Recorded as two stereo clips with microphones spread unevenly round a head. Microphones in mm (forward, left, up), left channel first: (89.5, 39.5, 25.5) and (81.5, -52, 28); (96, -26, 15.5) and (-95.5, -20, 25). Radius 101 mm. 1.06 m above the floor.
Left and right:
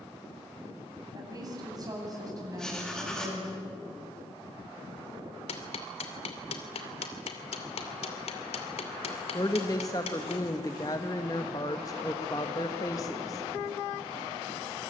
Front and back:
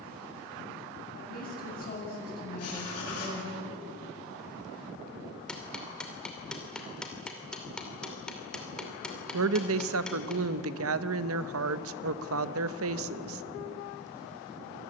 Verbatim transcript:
At least it's all systematic, isn't it? Or did they suffer gloom to gather in their hearts or cloud their faces?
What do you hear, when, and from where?
1.1 s a woman speaking: 45° right, 8.5 m
2.6 s writing: straight ahead, 8 m
5.5 s ticking: 85° left, 2.5 m
9.3 s a woman speaking: 155° left, 1.0 m